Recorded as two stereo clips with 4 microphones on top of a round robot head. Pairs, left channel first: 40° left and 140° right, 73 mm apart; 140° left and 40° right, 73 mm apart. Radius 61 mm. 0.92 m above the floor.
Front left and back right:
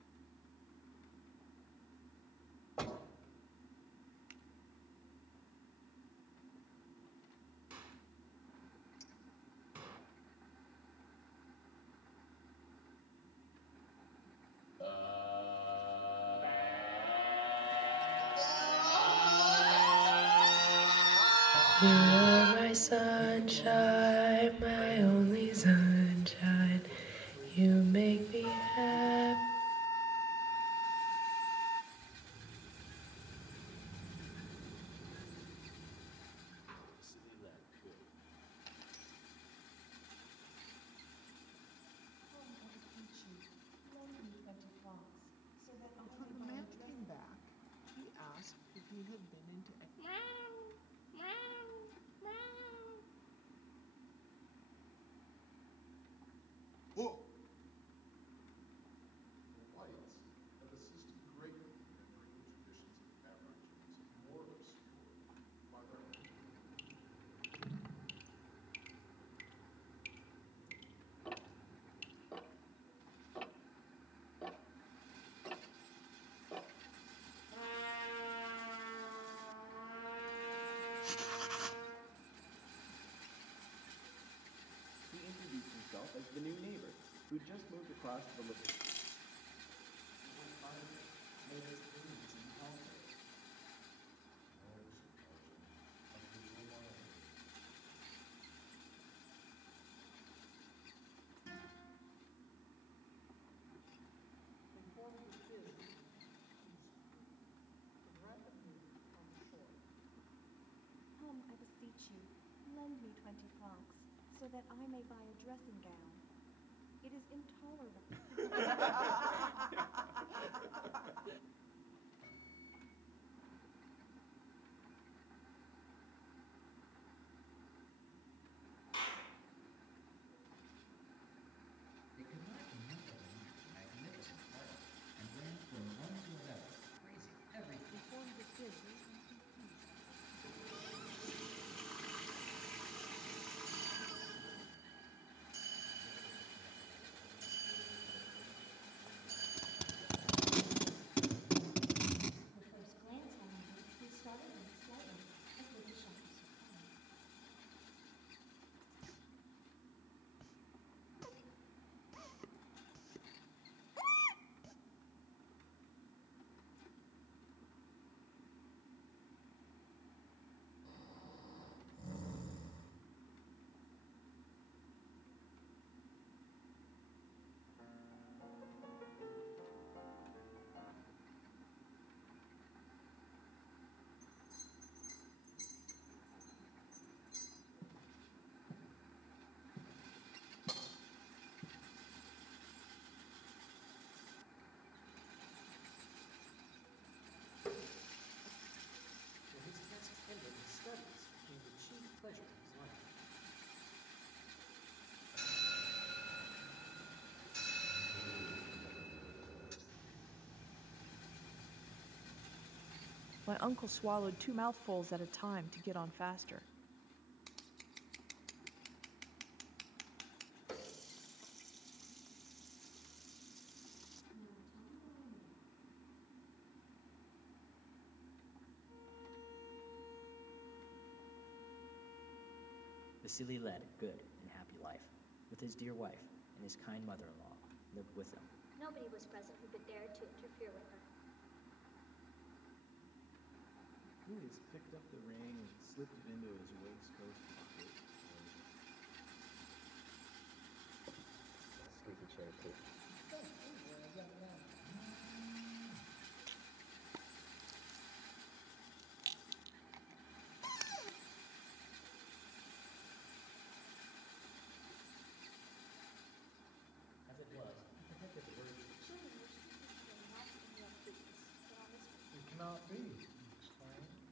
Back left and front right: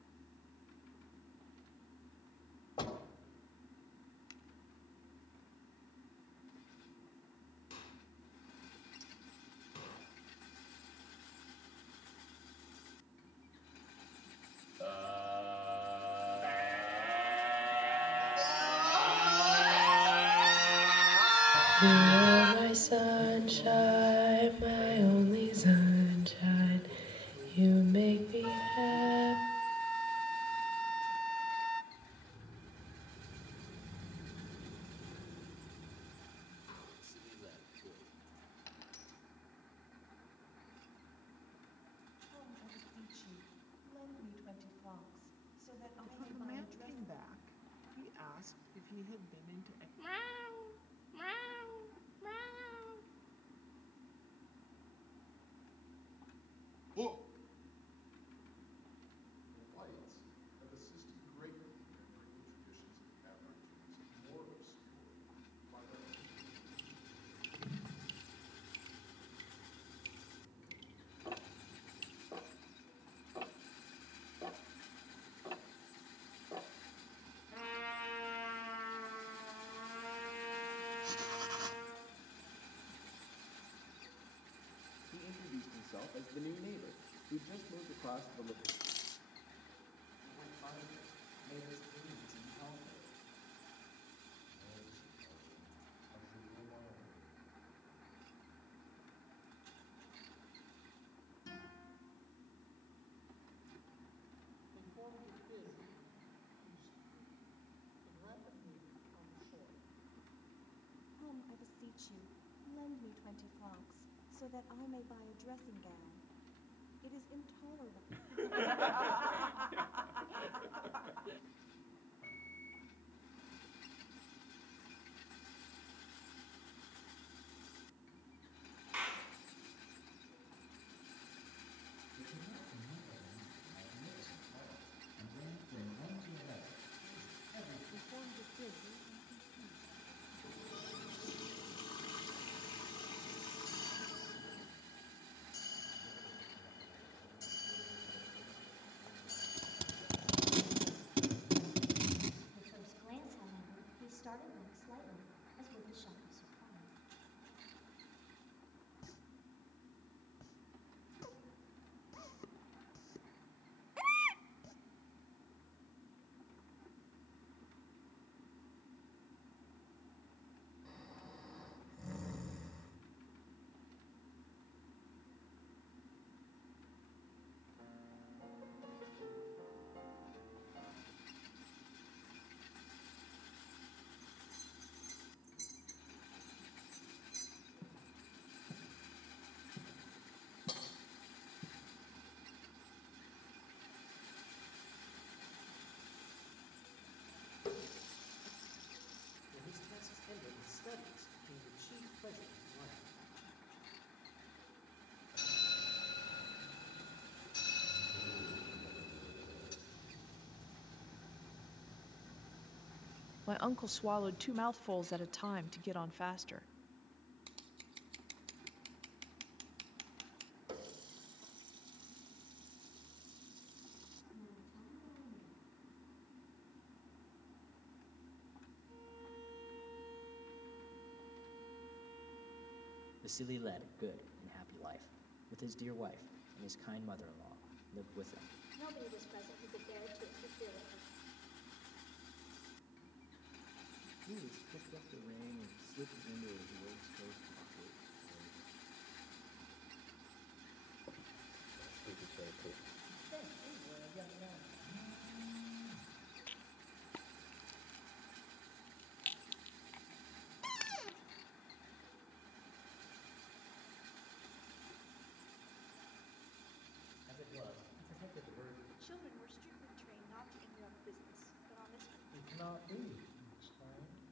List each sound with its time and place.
2.8 s a door slam: 125° left, 3 m
4.3 s a finger snap: 155° left, 1.5 m
7.7 s a gunshot: 150° left, 1.5 m
9.0 s a clink: 10° right, 3 m
14.8 s a scream: 35° left, 5 m
21.5 s singing: 60° right, 1.4 m
28.4 s a flute: 65° left, 1.0 m
31.9 s a sliding door: 120° left, 8.5 m
37.0 s a man speaking: 20° left, 2.5 m
38.7 s a dropped coin: 85° left, 4 m
42.3 s a woman speaking: 55° left, 6 m
46.0 s a woman speaking: 5° left, 1.2 m
50.0 s a cat meowing: 50° left, 0.9 m
57.0 s a shout: 25° left, 1.0 m
59.5 s a man speaking: 90° left, 8 m
66.1 s dripping: 30° right, 3 m
71.2 s ticking: 30° right, 0.5 m
77.5 s a trumpet: 70° left, 6.5 m
81.0 s writing: 60° right, 0.9 m
85.1 s a man speaking: 105° left, 1.9 m
88.6 s cutlery clinking: 105° left, 1.1 m
90.2 s a woman speaking: 85° left, 6 m
94.5 s a man speaking: 100° left, 6 m
101.5 s a guitar: 100° left, 9 m
104.7 s a man speaking: 10° right, 3.5 m
111.2 s a woman speaking: 105° left, 1.8 m
118.1 s laughter: 95° right, 0.6 m
122.2 s a microwave: 75° left, 3.5 m
128.9 s a clap: 35° left, 8.5 m
132.2 s a man speaking: 140° left, 7.5 m
137.9 s a man speaking: 90° left, 1.6 m
140.4 s a running tap: 120° left, 1.7 m
143.7 s a bell: 170° left, 1.1 m
149.4 s tape being pulled: 35° right, 1.6 m
152.4 s a woman speaking: 45° left, 7 m
159.0 s a pop: 130° left, 1.3 m
164.0 s a baby crying: 35° left, 0.5 m
170.8 s snoring: 55° left, 4 m
177.8 s a piano: 10° right, 3 m
184.2 s a bell: 10° left, 3 m
187.8 s footsteps: 55° left, 5 m; by 191.7 s 95° left, 1.7 m
190.7 s breaking glass: 125° left, 5 m
197.7 s a running tap: 115° left, 0.6 m
199.5 s a man speaking: 90° left, 3 m
205.3 s a bell: 120° left, 5 m
209.8 s a hiss: 115° left, 5.5 m
213.5 s a woman speaking: 125° right, 0.5 m
217.5 s scissors: 50° right, 0.7 m
220.7 s a running tap: 45° right, 1.0 m
224.3 s a woman speaking: 80° left, 9.5 m
228.9 s a violin: 10° right, 3.5 m
233.2 s a man speaking: 10° right, 1.3 m
238.8 s a woman speaking: 130° left, 3 m
244.3 s a man speaking: 5° right, 1.5 m
251.0 s a squeak: 175° left, 0.9 m
253.1 s a woman speaking: 25° left, 4.5 m
254.8 s a phone buzzing: 125° left, 1.9 m
256.5 s a rattle: 160° right, 0.5 m
260.6 s a cupboard door: 60° left, 0.7 m
267.3 s a man speaking: 30° left, 4.5 m
268.9 s a woman speaking: 60° left, 3.5 m
272.3 s a man speaking: 140° left, 2.5 m